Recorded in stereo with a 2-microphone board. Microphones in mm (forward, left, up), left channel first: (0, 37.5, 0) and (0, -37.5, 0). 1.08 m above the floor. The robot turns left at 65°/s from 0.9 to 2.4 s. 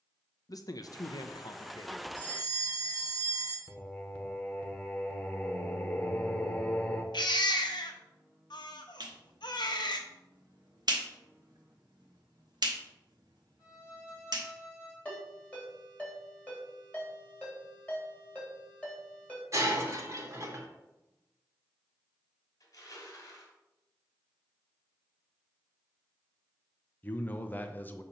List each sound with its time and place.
0.5 s a man speaking: 120° left, 0.6 m; by 2.0 s 45° left, 0.6 m
2.1 s a bell: 55° right (ahead or behind), 1.4 m; by 3.6 s 40° right (ahead or behind), 1.4 m
3.7 s singing: 20° left (ahead or behind), 0.8 m
7.1 s a baby crying: 75° left (ahead or behind), 0.7 m
9.0 s a clap: 65° right (ahead or behind), 1.0 m
13.6 s a violin: 45° left (ahead or behind), 3 m
15.1 s a ringtone: 20° left (ahead or behind), 3 m
19.5 s breaking glass: 45° right (ahead or behind), 1.0 m
22.6 s crushing: 55° left (ahead or behind), 2 m
27.0 s a man speaking: 25° left (ahead or behind), 0.6 m